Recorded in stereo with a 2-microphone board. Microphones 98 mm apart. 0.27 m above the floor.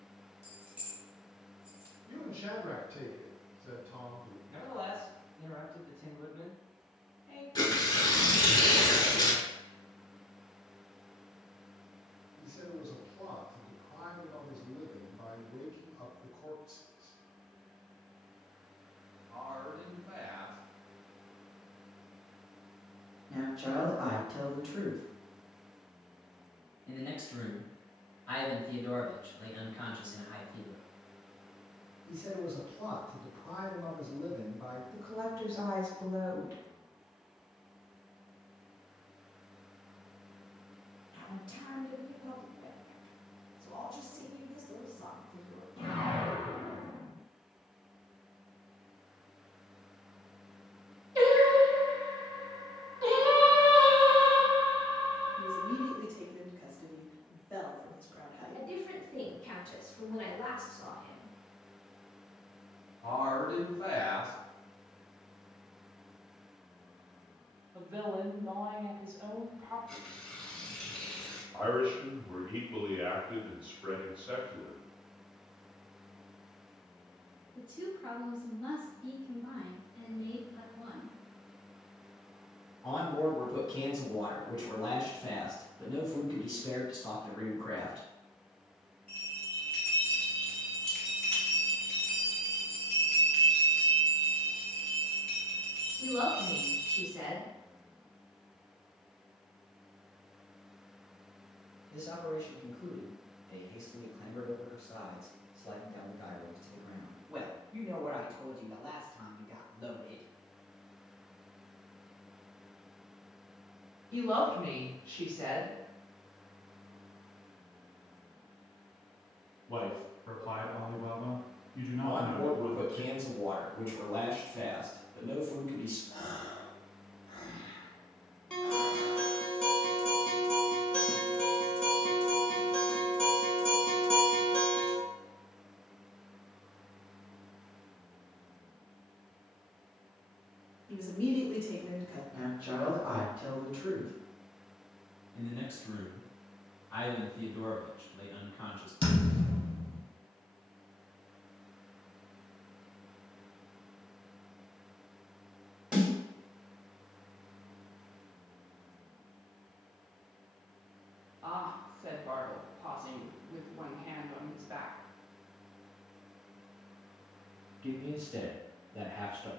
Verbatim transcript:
You and Shadrach take it, said Tom. Nevertheless, interrupted the Tin Woodman, ain't He said it was a plot to deprive him of his living by waking up the corpses. Hard and fast. Half-child, I tell the truth. In the next room, Ivan Theodorovich lay unconscious in a high fever. He said it was a plot to deprive him of his living by... The collector's eyes glowed. I'm tired of the public weapon, so I'll just send you this little something for your account. He was immediately taken into custody and fell from his proud height. A different thing, Countess, from when I last saw him. Hard and fast. A villain gnawing at his own property. Irishmen were equally active in spreading secularism. The two problems must be combined and made but one. On board were put cans of water, which were lashed fast, but no food could be spared to stock the rude craft. He loved me, she said. This operation concluded, they hastily clambered over her sides, sliding down the guy ropes to the ground. Well, you know what I told you the last time you got loaded. He loved me, she said. Wife, replied Ali Baba, you do not know. On board were put cans of water, which were lashed fast, but no food could be... He was immediately taken into custody. Half-child, I tell the truth. In the next room, Ivan Theodorovich lay unconscious. Ah, said Bartle, pausing with one hand on his back. Give me a stead, that half-star.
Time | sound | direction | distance
0.4 | keys jangling | 35° right (ahead or behind) | 0.8 m
2.1 | a man speaking | 25° right (ahead or behind) | 1.7 m
4.5 | a man speaking | 20° right (ahead or behind) | 1.6 m
7.5 | tearing paper | 45° left (ahead or behind) | 0.5 m
12.4 | a man speaking | 40° left (ahead or behind) | 1.7 m
19.3 | a woman speaking | 10° right (ahead or behind) | 0.9 m
23.3 | a woman speaking | 5° right (ahead or behind) | 0.9 m
26.9 | a man speaking | 20° left (ahead or behind) | 1.1 m
32.1 | a man speaking | 25° left (ahead or behind) | 1.8 m
34.9 | a woman speaking | 30° right (ahead or behind) | 1.4 m
41.1 | a woman speaking | 45° left (ahead or behind) | 1.6 m
45.8 | a whoosh | 80° left | 0.7 m
51.1 | singing | 40° right (ahead or behind) | 0.9 m
55.4 | a woman speaking | 15° left (ahead or behind) | 1.2 m
58.5 | a woman speaking | 10° left (ahead or behind) | 1.9 m
63.0 | a woman speaking | 35° left (ahead or behind) | 1.3 m
67.7 | a woman speaking | 20° right (ahead or behind) | 0.9 m
69.9 | tearing paper | 5° left (ahead or behind) | 0.7 m
71.5 | a man speaking | 15° right (ahead or behind) | 1.3 m
77.5 | a woman speaking | 30° left (ahead or behind) | 1.2 m
82.8 | a man speaking | 40° left (ahead or behind) | 1.7 m
89.1 | a bell | 15° left (ahead or behind) | 1.5 m
96.0 | a woman speaking | centre (ahead or behind) | 1.4 m
101.9 | a man speaking | 35° left (ahead or behind) | 1.0 m
107.3 | a man speaking | 10° right (ahead or behind) | 1.3 m
114.1 | a woman speaking | 20° left (ahead or behind) | 1.4 m
119.7 | a man speaking | 50° left (ahead or behind) | 1.7 m
122.0 | a man speaking | 25° left (ahead or behind) | 1.4 m
126.1 | a gasp | 60° left (ahead or behind) | 0.6 m
128.5 | a guitar | 10° left (ahead or behind) | 0.7 m
140.9 | a woman speaking | 20° left (ahead or behind) | 1.4 m
142.3 | a woman speaking | 15° right (ahead or behind) | 1.1 m
145.3 | a man speaking | 20° left (ahead or behind) | 2.0 m
149.0 | a thud | 80° left | 1.4 m
155.9 | a snare drum | 10° right (ahead or behind) | 1.6 m
161.4 | a woman speaking | 25° right (ahead or behind) | 0.9 m
167.8 | a man speaking | 20° right (ahead or behind) | 1.2 m